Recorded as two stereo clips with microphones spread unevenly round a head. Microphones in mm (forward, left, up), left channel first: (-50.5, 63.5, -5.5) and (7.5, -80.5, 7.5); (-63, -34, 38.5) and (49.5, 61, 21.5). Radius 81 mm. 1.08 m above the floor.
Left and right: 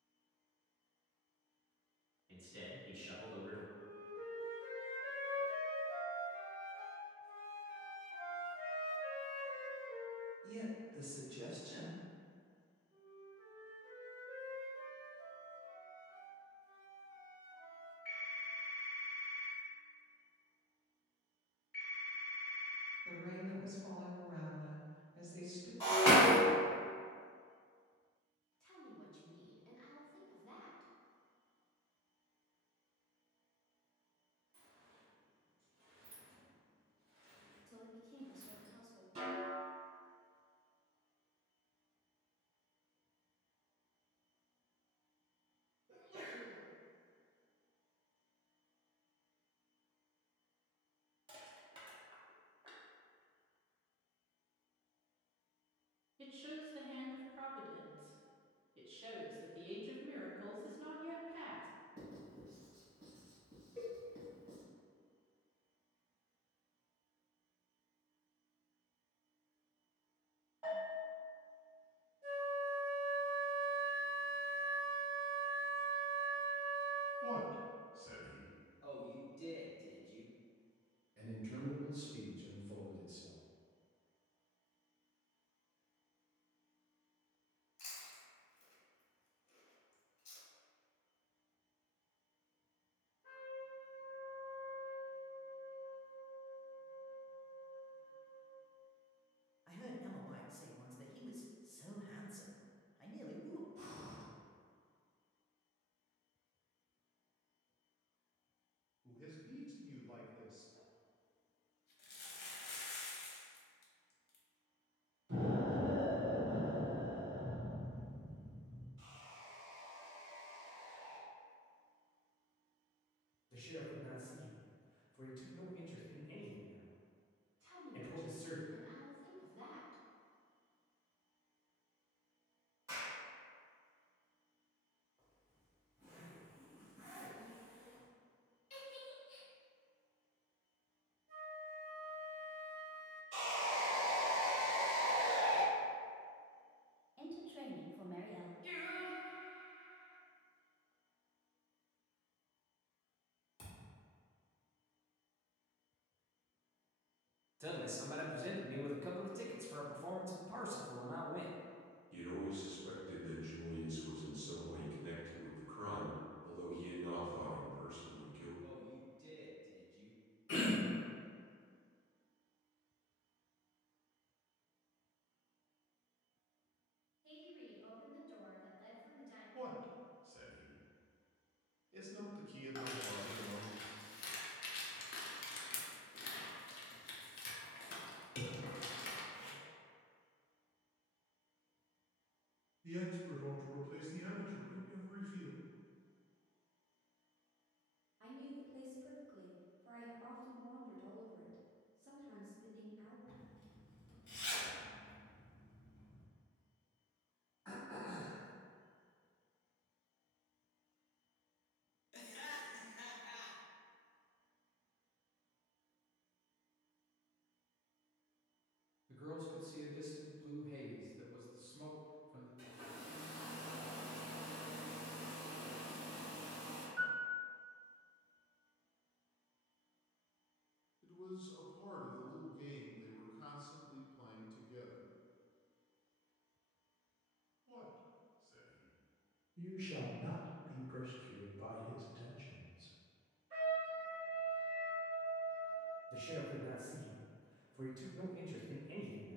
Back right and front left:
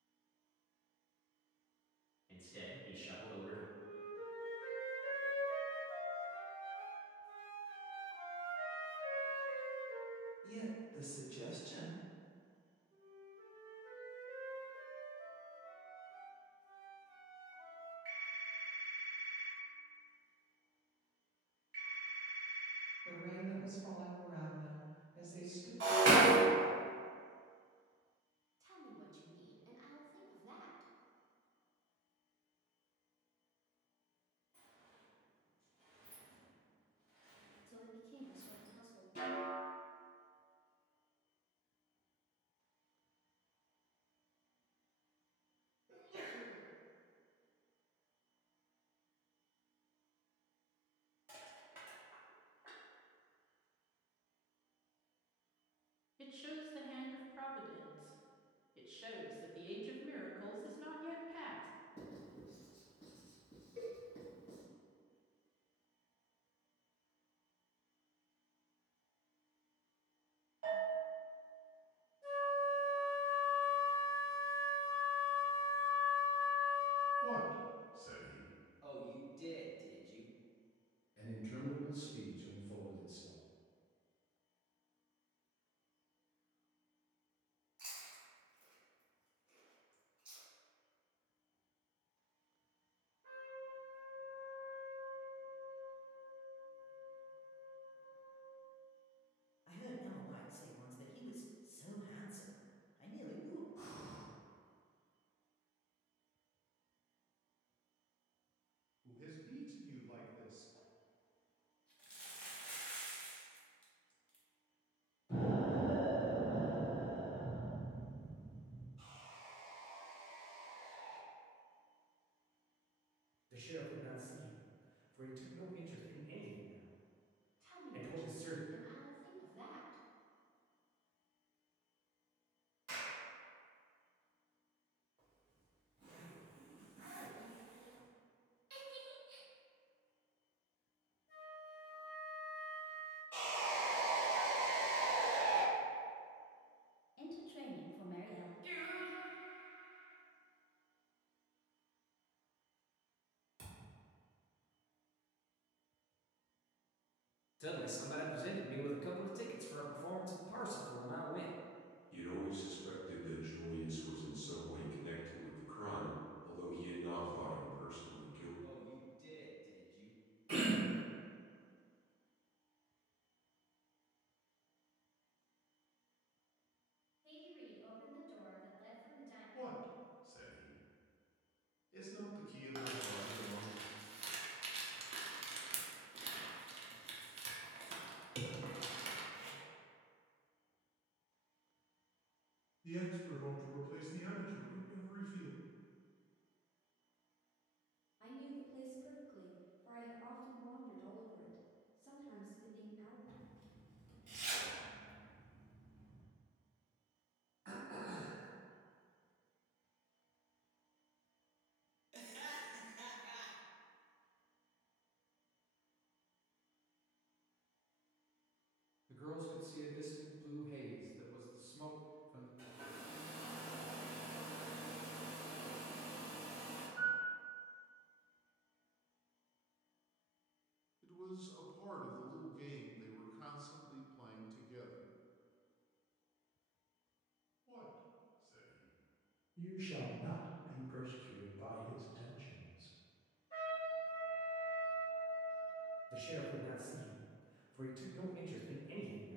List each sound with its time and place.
2.3 s a man speaking: 50° right, 1.5 m
3.7 s a flute: 35° left, 1.2 m
10.4 s a woman speaking: 55° right, 1.3 m
12.9 s a flute: 5° right, 0.6 m
18.1 s a phone ringing: 25° left, 1.4 m
23.1 s a woman speaking: 40° right, 1.4 m
25.8 s breaking glass: 35° left, 1.7 m
28.6 s a woman speaking: 40° left, 0.7 m
34.5 s a sliding door: 60° right, 0.9 m
37.7 s a woman speaking: 125° right, 0.8 m
39.1 s a snare drum: 105° right, 1.4 m
45.9 s a sneeze: 10° right, 0.6 m
51.3 s crushing: 40° right, 0.6 m
56.2 s a woman speaking: 30° right, 0.6 m
62.0 s writing: 90° right, 1.3 m
63.8 s a cowbell: 15° left, 1.0 m
70.6 s a bell: 15° left, 1.4 m
72.2 s a flute: 45° right, 0.6 m
77.2 s a man speaking: 5° left, 1.5 m
78.8 s a man speaking: 120° left, 1.0 m
81.2 s a man speaking: 105° right, 0.8 m
87.8 s chewing: 125° left, 1.0 m
93.2 s a trumpet: 70° left, 0.8 m
99.7 s a man speaking: 165° right, 0.6 m
103.8 s breathing: 70° right, 0.7 m
109.0 s a man speaking: 20° left, 0.9 m
110.8 s crumpling: 140° left, 0.6 m
115.3 s an explosion: 70° right, 1.3 m
119.0 s sawing: 50° right, 1.2 m
123.5 s a man speaking: 50° left, 1.0 m
127.6 s a woman speaking: 45° right, 1.5 m
132.9 s a clap: 5° left, 1.2 m
135.2 s a zipper: 10° left, 0.9 m
138.7 s a giggle: 60° left, 0.8 m
141.3 s a flute: 105° right, 0.6 m
143.3 s sawing: 60° right, 0.7 m
147.2 s a woman speaking: 150° right, 0.6 m
148.6 s singing: 25° left, 0.6 m
153.6 s a thud: 55° left, 0.8 m
157.6 s a man speaking: 145° right, 0.6 m
162.1 s a man speaking: 105° right, 0.9 m
168.6 s a man speaking: 25° right, 1.3 m
170.5 s throat clearing: 90° left, 0.9 m
177.2 s a woman speaking: 35° right, 1.6 m
179.5 s a man speaking: 120° right, 0.7 m
182.8 s crumpling: 85° left, 0.5 m
189.3 s tape being pulled: 10° right, 0.6 m
192.8 s a man speaking: 75° right, 1.2 m
198.2 s a woman speaking: 75° right, 0.9 m
203.3 s a zipper: 80° left, 0.9 m
207.7 s throat clearing: 35° left, 1.7 m
212.1 s laughter: 85° left, 0.6 m
219.1 s a man speaking: 30° right, 0.9 m
222.6 s a hair dryer: 40° right, 1.2 m
227.0 s a piano: 20° right, 1.4 m
231.0 s a man speaking: 125° left, 0.5 m
237.7 s a man speaking: 65° right, 1.2 m
239.6 s a man speaking: 70° right, 1.3 m
243.5 s a trumpet: 80° right, 1.0 m
246.1 s a man speaking: 5° right, 1.0 m